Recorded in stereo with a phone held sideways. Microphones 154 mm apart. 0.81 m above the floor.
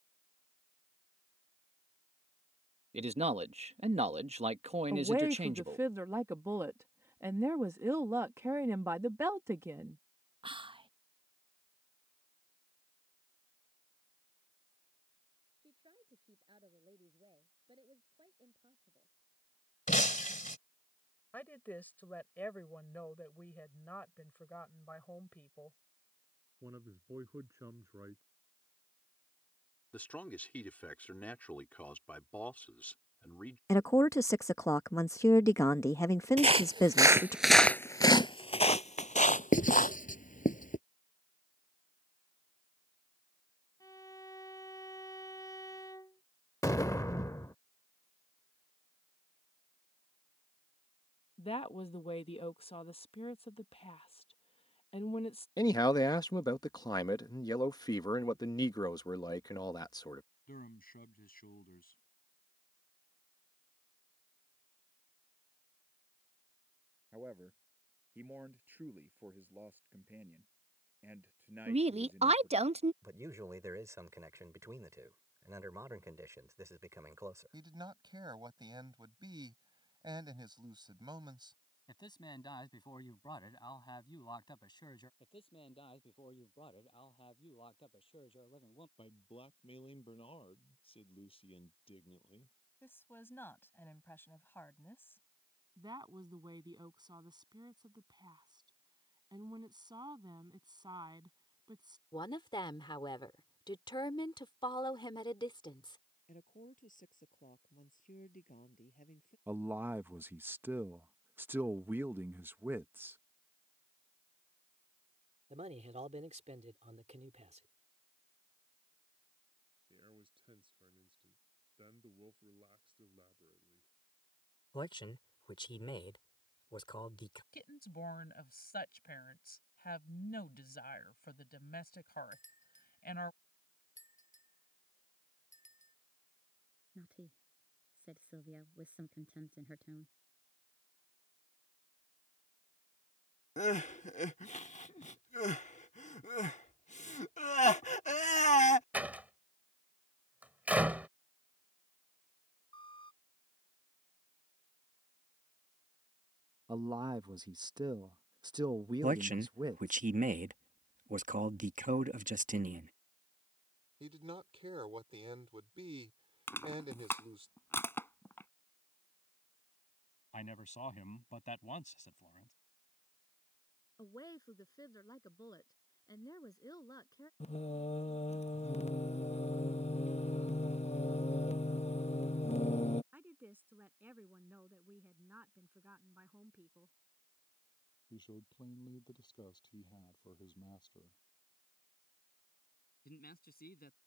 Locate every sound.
2.9 s a man speaking: 45° right (ahead or behind)
4.9 s a woman speaking: 15° right (ahead or behind)
10.4 s whispering: 35° right (ahead or behind)
15.6 s a woman speaking: 35° right (ahead or behind)
19.9 s breaking glass: 60° left (ahead or behind)
21.3 s a woman speaking: 10° left (ahead or behind)
26.6 s a man speaking: 20° right (ahead or behind)
29.9 s a man speaking: 10° left (ahead or behind)
33.7 s a woman speaking: 20° left (ahead or behind)
36.4 s footsteps: 45° right (ahead or behind); by 40.0 s 65° left (ahead or behind)
39.5 s writing: 60° left (ahead or behind)
43.8 s a violin: 25° left (ahead or behind)
46.6 s an explosion: 20° left (ahead or behind)
51.4 s a woman speaking: 40° left (ahead or behind)
55.6 s a man speaking: 25° left (ahead or behind)
60.5 s a man speaking: 75° left (ahead or behind)
67.1 s a man speaking: 10° right (ahead or behind)
71.7 s a woman speaking: 45° right (ahead or behind)
73.0 s a man speaking: 20° right (ahead or behind)
77.5 s a man speaking: 30° right (ahead or behind)
81.9 s a man speaking: 30° left (ahead or behind)
85.2 s a man speaking: 35° left (ahead or behind)
89.0 s a man speaking: 35° left (ahead or behind)
92.8 s a woman speaking: 15° left (ahead or behind)
95.8 s a woman speaking: 25° right (ahead or behind)
102.1 s a woman speaking: 30° left (ahead or behind)
106.3 s a woman speaking: 60° left (ahead or behind)
109.5 s a man speaking: 15° right (ahead or behind)
115.5 s a man speaking: 50° right (ahead or behind)
119.9 s a man speaking: 35° right (ahead or behind)
124.7 s a man speaking: 30° left (ahead or behind)
127.5 s a woman speaking: 85° left
132.3 s a bell: 50° left (ahead or behind)
136.9 s a woman speaking: 10° right (ahead or behind)
143.6 s crying: 50° left (ahead or behind)
148.9 s a door slam: 10° right (ahead or behind)
152.7 s a squeak: 35° left (ahead or behind)
156.7 s a man speaking: 30° right (ahead or behind)
159.0 s a man speaking: 60° right (ahead or behind)
164.0 s a man speaking: 40° right (ahead or behind)
166.5 s crushing: 15° left (ahead or behind)
170.3 s a man speaking: 55° left (ahead or behind)
174.0 s a woman speaking: 25° left (ahead or behind)
177.4 s singing: 45° left (ahead or behind)
183.1 s a woman speaking: 10° right (ahead or behind)
188.1 s a man speaking: 30° left (ahead or behind)
193.1 s a man speaking: 85° left